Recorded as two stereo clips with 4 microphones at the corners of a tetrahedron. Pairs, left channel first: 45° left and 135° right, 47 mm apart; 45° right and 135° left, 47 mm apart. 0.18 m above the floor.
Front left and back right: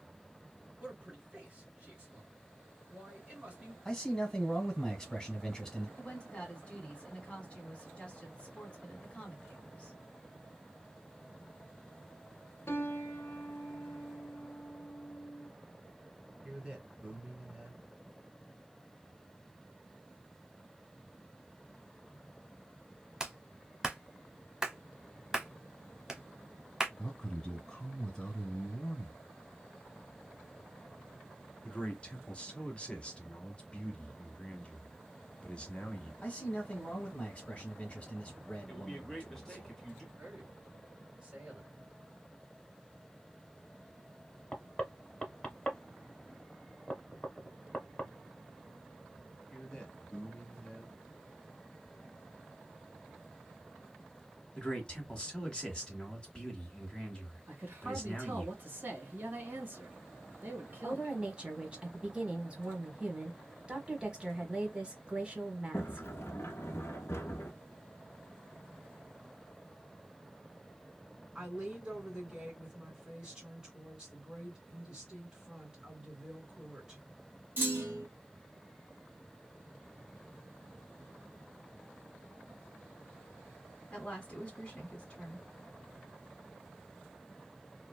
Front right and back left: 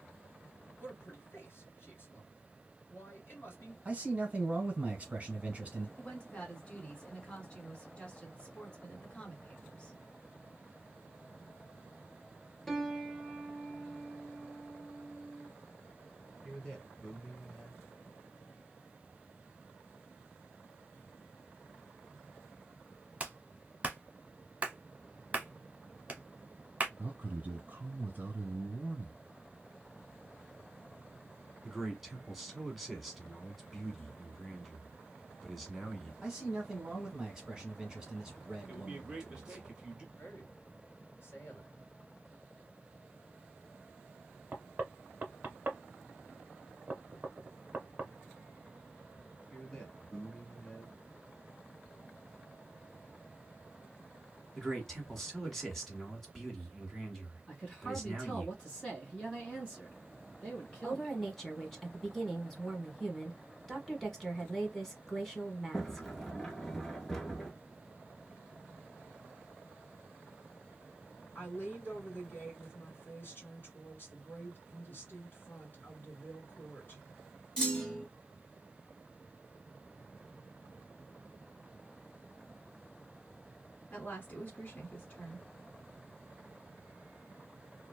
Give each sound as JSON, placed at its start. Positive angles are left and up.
{"t": 0.8, "sound": "a man speaking", "azimuth_deg": -65, "distance_m": 2.0}
{"t": 3.9, "sound": "a man speaking", "azimuth_deg": 105, "distance_m": 1.3}
{"t": 6.0, "sound": "a woman speaking", "azimuth_deg": 5, "distance_m": 1.4}
{"t": 12.7, "sound": "a piano", "azimuth_deg": 35, "distance_m": 0.6}
{"t": 16.4, "sound": "a man speaking", "azimuth_deg": -95, "distance_m": 1.2}
{"t": 23.2, "sound": "a clap", "azimuth_deg": 160, "distance_m": 1.0}
{"t": 27.0, "sound": "a man speaking", "azimuth_deg": 115, "distance_m": 1.7}
{"t": 31.6, "sound": "a man speaking", "azimuth_deg": 50, "distance_m": 1.0}
{"t": 36.2, "sound": "a man speaking", "azimuth_deg": 70, "distance_m": 1.4}
{"t": 38.7, "sound": "a man speaking", "azimuth_deg": 95, "distance_m": 1.3}
{"t": 40.1, "sound": "a man speaking", "azimuth_deg": -65, "distance_m": 2.0}
{"t": 44.5, "sound": "knocking", "azimuth_deg": 95, "distance_m": 1.2}
{"t": 49.5, "sound": "a man speaking", "azimuth_deg": 5, "distance_m": 1.0}
{"t": 54.5, "sound": "a man speaking", "azimuth_deg": 25, "distance_m": 1.4}
{"t": 57.5, "sound": "a man speaking", "azimuth_deg": -105, "distance_m": 1.6}
{"t": 60.8, "sound": "a woman speaking", "azimuth_deg": -115, "distance_m": 1.2}
{"t": 65.7, "sound": "a sliding door", "azimuth_deg": 35, "distance_m": 0.7}
{"t": 71.3, "sound": "a woman speaking", "azimuth_deg": -65, "distance_m": 2.5}
{"t": 77.6, "sound": "a clunk", "azimuth_deg": -110, "distance_m": 2.0}
{"t": 83.9, "sound": "a woman speaking", "azimuth_deg": -10, "distance_m": 1.3}